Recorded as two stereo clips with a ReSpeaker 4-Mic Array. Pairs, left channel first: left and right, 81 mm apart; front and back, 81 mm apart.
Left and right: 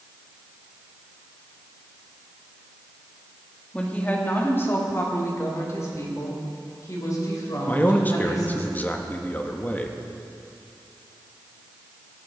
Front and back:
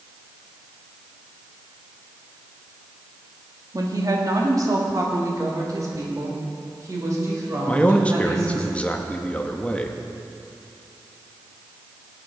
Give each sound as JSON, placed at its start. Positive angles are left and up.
{"t": 3.7, "sound": "a woman speaking", "azimuth_deg": 165, "distance_m": 1.3}
{"t": 7.7, "sound": "a man speaking", "azimuth_deg": 50, "distance_m": 0.8}